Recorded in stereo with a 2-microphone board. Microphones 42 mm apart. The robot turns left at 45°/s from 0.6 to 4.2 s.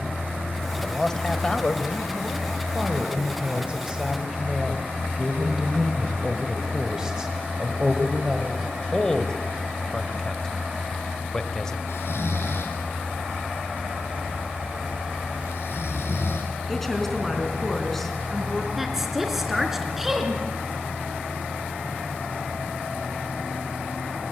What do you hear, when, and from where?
0.8 s a man speaking: 10° left (ahead or behind), 1.1 m; by 2.6 s 25° left (ahead or behind), 1.1 m
2.8 s a woman speaking: 75° right, 1.5 m; by 8.7 s 145° right, 1.5 m
8.9 s a man speaking: 20° left (ahead or behind), 1.3 m
11.9 s snoring: 75° left (ahead or behind), 3 m
16.7 s a woman speaking: 10° left (ahead or behind), 3.5 m
18.8 s a woman speaking: 10° right (ahead or behind), 3 m